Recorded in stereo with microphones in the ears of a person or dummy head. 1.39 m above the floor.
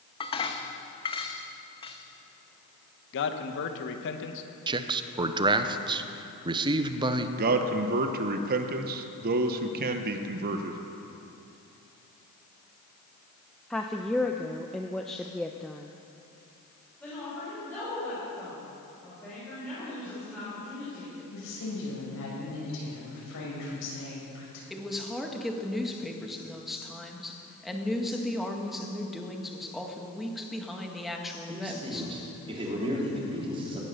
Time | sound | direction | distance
0.2 | dishes clattering | 30° left (ahead or behind) | 1.0 m
3.1 | a man speaking | 65° left (ahead or behind) | 1.4 m
4.7 | a man speaking | 25° right (ahead or behind) | 0.9 m
7.4 | a man speaking | 50° right (ahead or behind) | 1.3 m
13.7 | a woman speaking | 5° left (ahead or behind) | 0.7 m
17.0 | a woman speaking | 15° left (ahead or behind) | 6 m
21.3 | a woman speaking | 75° left (ahead or behind) | 6 m
24.7 | a woman speaking | centre (ahead or behind) | 1.7 m
31.5 | a man speaking | 25° right (ahead or behind) | 3 m